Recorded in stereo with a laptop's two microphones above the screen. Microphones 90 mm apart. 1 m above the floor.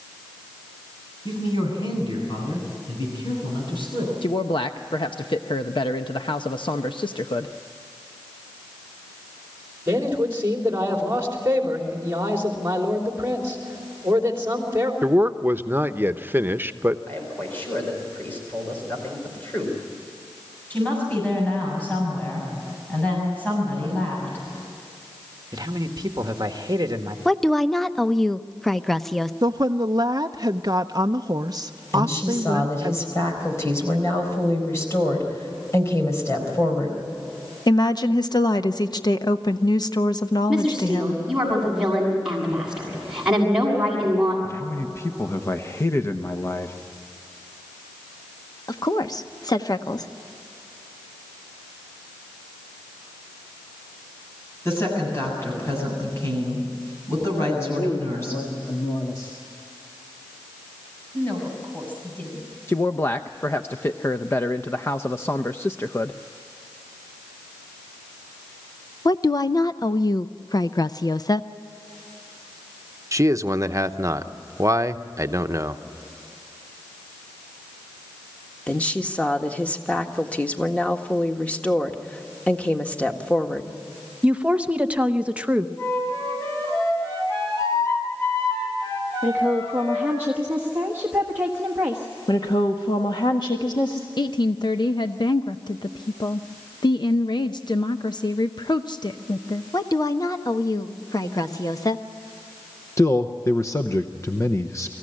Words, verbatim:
Give me your hand, dear father, and be careful not to slip. She wore black, perhaps to fit her the better into the house of a somber sisterhood. Then it would seem that I have lost favor in the eyes of my lord the prince, or that some fair... The work was not yet finished, but... I am quite sure that the priest told us nothing but the truth. She must be there now, somewhere, and then somebody laughed. But how many people have I hated in my... What do I not owe you? Cried Graciosa. But when the lad had got on the horse, and she saw that his faculties were now fully restored, and came a step forward. Imagine his delight as each day opened new stores of knowledge Mister to Steele, him. You are both a villain and a bastard, and have no right in law. How many people have I hated in my life? Of course, said Freckles. The second doctor presently came, with the right sort of nurse. Enormous. No, of course he didn't. She wore black, perhaps to fit her the better into the house of a somber sisterhood. What do I not owe you? Cried Graciosa. She is one that hath not. Why, I don't know. Then she saw that his faculties were now fully restored, and came a step forward. You force me to tell you the truth. When a cold, formal handshake is necessary, she perpetrates an embrace. When a cold, formal handshake is necessary... eighteen thirty had bankrupted the people. The enraged democracy reproached it with the... What do I not owe you? Cried Graciosa. Still, they were subject to many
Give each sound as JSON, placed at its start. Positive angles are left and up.
{"t": 1.2, "sound": "a man speaking", "side_deg": 80, "distance_m": 6.5}
{"t": 4.2, "sound": "a man speaking", "side_deg": 70, "distance_m": 0.7}
{"t": 9.9, "sound": "a man speaking", "side_deg": -25, "distance_m": 3.0}
{"t": 15.0, "sound": "a man speaking", "side_deg": -25, "distance_m": 0.9}
{"t": 17.1, "sound": "a man speaking", "side_deg": 25, "distance_m": 5.0}
{"t": 20.7, "sound": "a woman speaking", "side_deg": 20, "distance_m": 7.0}
{"t": 25.5, "sound": "a man speaking", "side_deg": -50, "distance_m": 1.3}
{"t": 27.2, "sound": "a woman speaking", "side_deg": 0, "distance_m": 0.7}
{"t": 29.4, "sound": "a woman speaking", "side_deg": -45, "distance_m": 0.5}
{"t": 31.9, "sound": "a woman speaking", "side_deg": 35, "distance_m": 4.0}
{"t": 37.7, "sound": "a woman speaking", "side_deg": 50, "distance_m": 1.1}
{"t": 40.5, "sound": "a woman speaking", "side_deg": -5, "distance_m": 6.0}
{"t": 44.4, "sound": "a man speaking", "side_deg": 30, "distance_m": 1.1}
{"t": 48.7, "sound": "a woman speaking", "side_deg": 50, "distance_m": 1.1}
{"t": 54.6, "sound": "a woman speaking", "side_deg": 30, "distance_m": 8.0}
{"t": 57.5, "sound": "a man speaking", "side_deg": 50, "distance_m": 2.0}
{"t": 61.1, "sound": "a woman speaking", "side_deg": 20, "distance_m": 5.5}
{"t": 62.7, "sound": "a man speaking", "side_deg": 30, "distance_m": 0.7}
{"t": 69.0, "sound": "a woman speaking", "side_deg": 50, "distance_m": 0.5}
{"t": 73.1, "sound": "a man speaking", "side_deg": -40, "distance_m": 0.8}
{"t": 78.7, "sound": "a woman speaking", "side_deg": 15, "distance_m": 1.6}
{"t": 84.2, "sound": "a woman speaking", "side_deg": -15, "distance_m": 0.7}
{"t": 85.8, "sound": "a flute", "side_deg": 35, "distance_m": 7.5}
{"t": 89.2, "sound": "a woman speaking", "side_deg": -25, "distance_m": 1.3}
{"t": 92.3, "sound": "a woman speaking", "side_deg": 60, "distance_m": 1.4}
{"t": 94.2, "sound": "a woman speaking", "side_deg": 60, "distance_m": 0.5}
{"t": 99.7, "sound": "a woman speaking", "side_deg": 45, "distance_m": 0.9}
{"t": 103.0, "sound": "a man speaking", "side_deg": 35, "distance_m": 0.8}